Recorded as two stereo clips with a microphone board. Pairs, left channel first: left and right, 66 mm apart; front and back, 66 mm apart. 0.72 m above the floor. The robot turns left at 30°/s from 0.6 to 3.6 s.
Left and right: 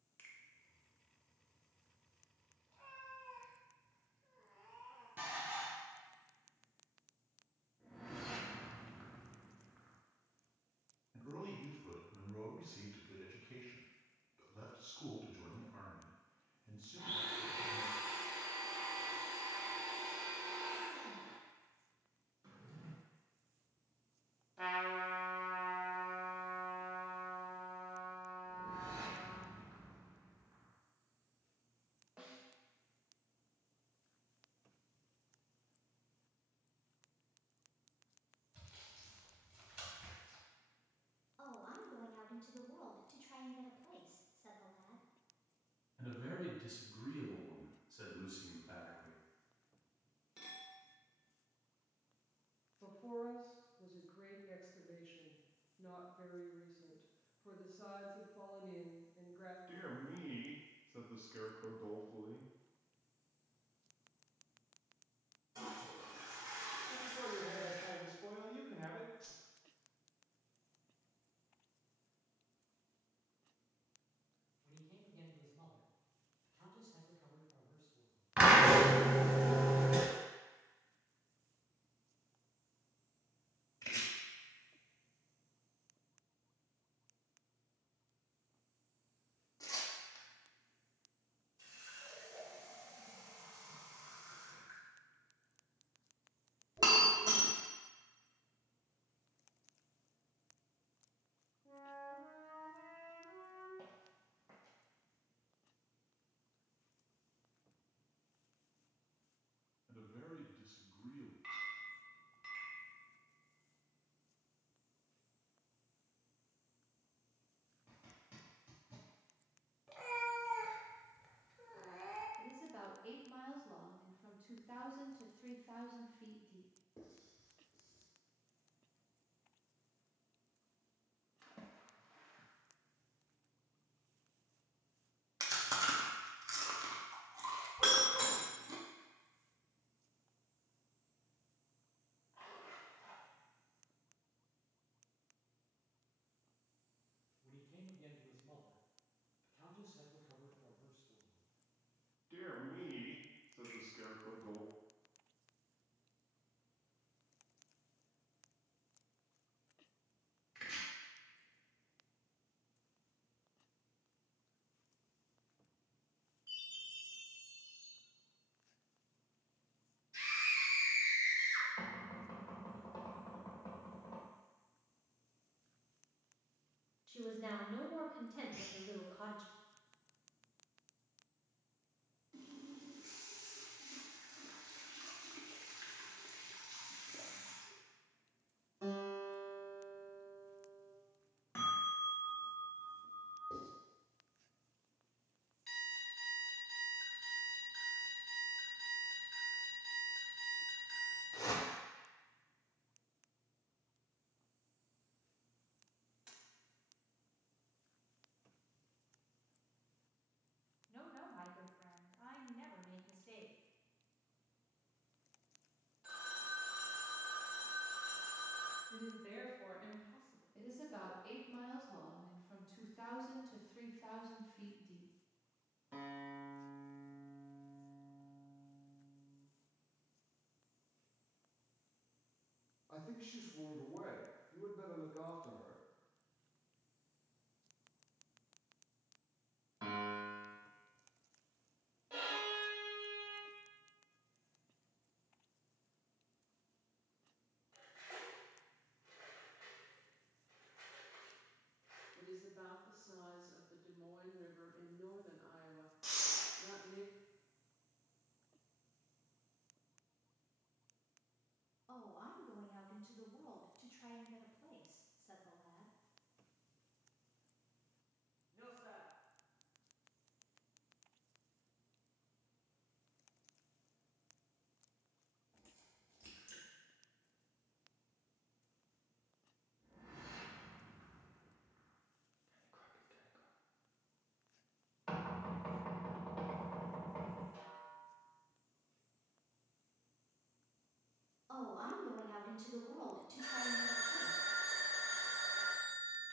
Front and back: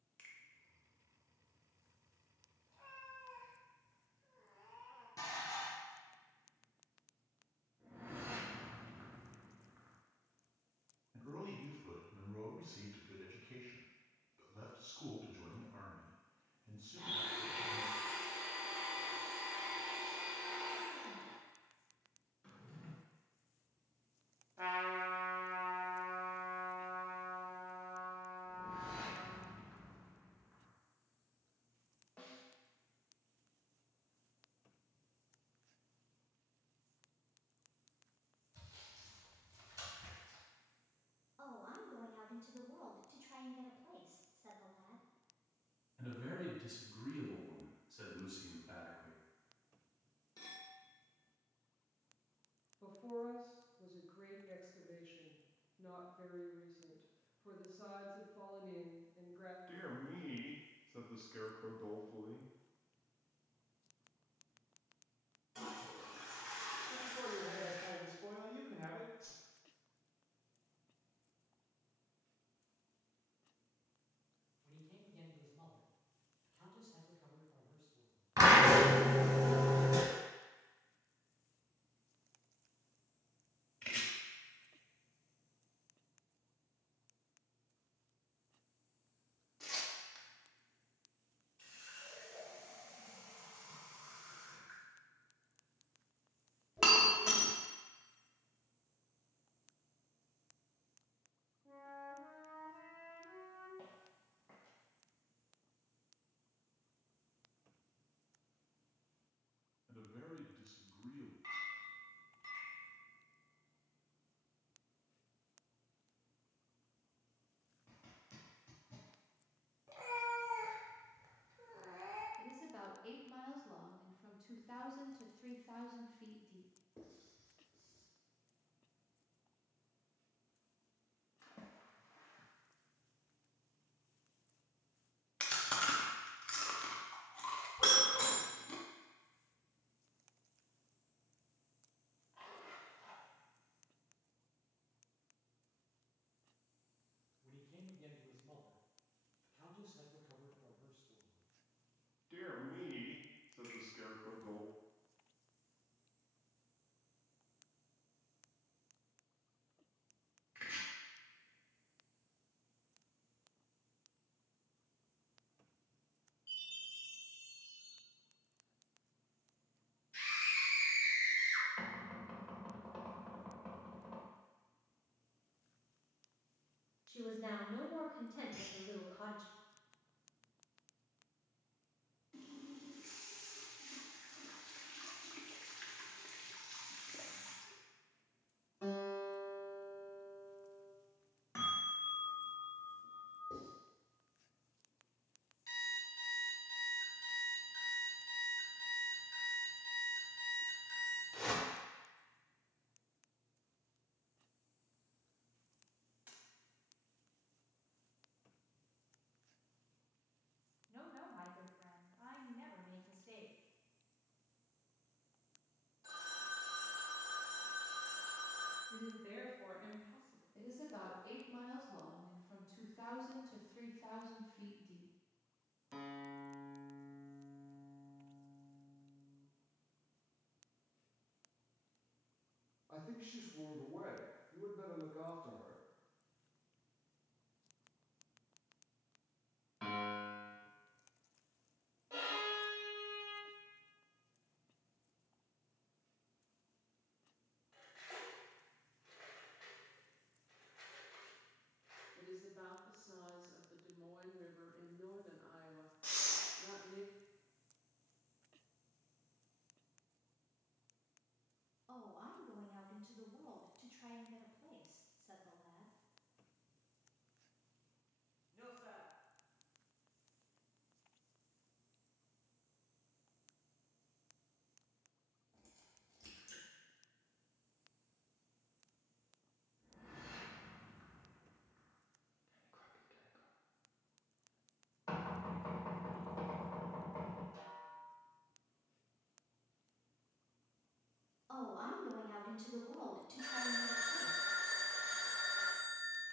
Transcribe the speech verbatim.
In early youthhood, Monroe received a good education, but left school to join the Army, and soon Oh, I'm going out into the world to try and get a place, said the lad. And a very disagreeable woman, said Lucy emphatically. Before us was a great excavation, not very recent, for the sides had fallen in and gra- Dear me, said the Scarecrow dolefully. Before your head I tried to spoil, you can have it. When he came again to his mother, the Countess had recovered from her swoon. And a very disagreeable... It is about eight miles long and from two thousand to three thousand feet deep. When he came again to his mother, the Countess had recovered from her swoon. Dear me, said the Scarecrow dolefully. She was now no more content with her little cottage. No, no, my good friend, I never make mistakes. It is therefore impossible. It is about eight miles long and from two thousand to three thousand feet deep. I think she swooned away. You had better look after her. It is about the size of the Des Moines River in northern Iowa, not near. Oh, I'm going out into the world to try and get a place, said the lad. No, sir. Oh, I'm going out into the world to try and get a place.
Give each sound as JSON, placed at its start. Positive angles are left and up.
{"t": 0.2, "sound": "a finger snap", "azimuth_deg": 50, "distance_m": 0.5}
{"t": 2.7, "sound": "a cat meowing", "azimuth_deg": 25, "distance_m": 1.8}
{"t": 5.2, "sound": "dishes clattering", "azimuth_deg": -25, "distance_m": 0.7}
{"t": 7.8, "sound": "a whoosh", "azimuth_deg": 170, "distance_m": 0.5}
{"t": 11.1, "sound": "a man speaking", "azimuth_deg": -150, "distance_m": 1.8}
{"t": 17.0, "sound": "a blender", "azimuth_deg": -105, "distance_m": 0.8}
{"t": 22.4, "sound": "a drawer", "azimuth_deg": -75, "distance_m": 0.7}
{"t": 24.6, "sound": "a trumpet", "azimuth_deg": -170, "distance_m": 0.6}
{"t": 28.4, "sound": "a whoosh", "azimuth_deg": -85, "distance_m": 1.9}
{"t": 32.2, "sound": "a snare drum", "azimuth_deg": -40, "distance_m": 0.6}
{"t": 38.5, "sound": "sawing", "azimuth_deg": -160, "distance_m": 1.4}
{"t": 41.4, "sound": "a woman speaking", "azimuth_deg": 150, "distance_m": 0.7}
{"t": 46.0, "sound": "a man speaking", "azimuth_deg": -95, "distance_m": 1.9}
{"t": 50.4, "sound": "a clink", "azimuth_deg": -15, "distance_m": 1.0}
{"t": 52.8, "sound": "a woman speaking", "azimuth_deg": 40, "distance_m": 0.8}
{"t": 59.7, "sound": "a man speaking", "azimuth_deg": -60, "distance_m": 0.9}
{"t": 65.5, "sound": "a toilet flushing", "azimuth_deg": -95, "distance_m": 1.9}
{"t": 66.9, "sound": "a man speaking", "azimuth_deg": -155, "distance_m": 0.9}
{"t": 69.2, "sound": "a whoosh", "azimuth_deg": 10, "distance_m": 0.8}
{"t": 74.6, "sound": "a man speaking", "azimuth_deg": -90, "distance_m": 1.9}
{"t": 78.4, "sound": "a drill", "azimuth_deg": -160, "distance_m": 1.6}
{"t": 83.8, "sound": "chopping", "azimuth_deg": 70, "distance_m": 0.9}
{"t": 89.6, "sound": "tearing paper", "azimuth_deg": 85, "distance_m": 0.6}
{"t": 91.6, "sound": "a running tap", "azimuth_deg": -70, "distance_m": 1.3}
{"t": 96.8, "sound": "breaking glass", "azimuth_deg": -100, "distance_m": 0.7}
{"t": 101.7, "sound": "a flute", "azimuth_deg": 105, "distance_m": 0.8}
{"t": 103.8, "sound": "footsteps", "azimuth_deg": -70, "distance_m": 1.7}
{"t": 109.9, "sound": "a man speaking", "azimuth_deg": -65, "distance_m": 1.1}
{"t": 111.4, "sound": "a clink", "azimuth_deg": -170, "distance_m": 1.2}
{"t": 117.9, "sound": "a zipper", "azimuth_deg": -40, "distance_m": 1.4}
{"t": 119.9, "sound": "a cat meowing", "azimuth_deg": 180, "distance_m": 0.6}
{"t": 122.4, "sound": "a woman speaking", "azimuth_deg": -110, "distance_m": 0.7}
{"t": 127.0, "sound": "writing", "azimuth_deg": 50, "distance_m": 1.1}
{"t": 131.4, "sound": "a splash", "azimuth_deg": 10, "distance_m": 0.7}
{"t": 135.4, "sound": "chewing", "azimuth_deg": -75, "distance_m": 0.6}
{"t": 137.8, "sound": "breaking glass", "azimuth_deg": -5, "distance_m": 1.5}
{"t": 142.3, "sound": "a zipper", "azimuth_deg": 90, "distance_m": 0.9}
{"t": 147.4, "sound": "a man speaking", "azimuth_deg": 95, "distance_m": 1.1}
{"t": 152.3, "sound": "a man speaking", "azimuth_deg": -110, "distance_m": 1.4}
{"t": 153.6, "sound": "a finger snap", "azimuth_deg": -105, "distance_m": 1.2}
{"t": 160.6, "sound": "chopping", "azimuth_deg": -170, "distance_m": 1.0}
{"t": 166.5, "sound": "a chime", "azimuth_deg": -50, "distance_m": 1.4}
{"t": 170.1, "sound": "a scream", "azimuth_deg": -65, "distance_m": 1.3}
{"t": 171.8, "sound": "knocking", "azimuth_deg": 85, "distance_m": 0.7}
{"t": 177.1, "sound": "a woman speaking", "azimuth_deg": -5, "distance_m": 1.3}
{"t": 178.5, "sound": "a clunk", "azimuth_deg": 25, "distance_m": 1.1}
{"t": 182.3, "sound": "a running tap", "azimuth_deg": -80, "distance_m": 0.6}
{"t": 188.8, "sound": "a guitar", "azimuth_deg": -55, "distance_m": 1.1}
{"t": 191.6, "sound": "a bell", "azimuth_deg": 35, "distance_m": 0.9}
{"t": 193.5, "sound": "writing", "azimuth_deg": -10, "distance_m": 1.7}
{"t": 195.7, "sound": "an alarm clock", "azimuth_deg": 10, "distance_m": 1.3}
{"t": 201.3, "sound": "a whoosh", "azimuth_deg": 80, "distance_m": 0.6}
{"t": 206.3, "sound": "a dropped coin", "azimuth_deg": -150, "distance_m": 0.6}
{"t": 210.9, "sound": "a woman speaking", "azimuth_deg": 155, "distance_m": 0.9}
{"t": 216.0, "sound": "a phone ringing", "azimuth_deg": -165, "distance_m": 0.7}
{"t": 218.9, "sound": "a woman speaking", "azimuth_deg": -155, "distance_m": 1.2}
{"t": 220.6, "sound": "a woman speaking", "azimuth_deg": 0, "distance_m": 1.1}
{"t": 225.9, "sound": "a guitar", "azimuth_deg": -110, "distance_m": 0.6}
{"t": 232.9, "sound": "a man speaking", "azimuth_deg": 150, "distance_m": 0.8}
{"t": 239.8, "sound": "a piano", "azimuth_deg": -85, "distance_m": 1.8}
{"t": 242.1, "sound": "a violin", "azimuth_deg": -145, "distance_m": 1.5}
{"t": 247.7, "sound": "cutlery clinking", "azimuth_deg": -90, "distance_m": 1.8}
{"t": 252.2, "sound": "a woman speaking", "azimuth_deg": -100, "distance_m": 1.4}
{"t": 256.0, "sound": "breathing", "azimuth_deg": -5, "distance_m": 1.0}
{"t": 261.9, "sound": "a woman speaking", "azimuth_deg": 130, "distance_m": 0.6}
{"t": 268.5, "sound": "a man speaking", "azimuth_deg": -110, "distance_m": 0.9}
{"t": 275.5, "sound": "a crack", "azimuth_deg": -150, "distance_m": 0.9}
{"t": 279.8, "sound": "a whoosh", "azimuth_deg": -90, "distance_m": 1.4}
{"t": 282.5, "sound": "whispering", "azimuth_deg": -40, "distance_m": 0.8}
{"t": 285.1, "sound": "knocking", "azimuth_deg": 5, "distance_m": 1.1}
{"t": 287.5, "sound": "a snare drum", "azimuth_deg": -150, "distance_m": 0.9}
{"t": 291.5, "sound": "a woman speaking", "azimuth_deg": -75, "distance_m": 1.5}
{"t": 293.4, "sound": "a phone ringing", "azimuth_deg": 90, "distance_m": 0.8}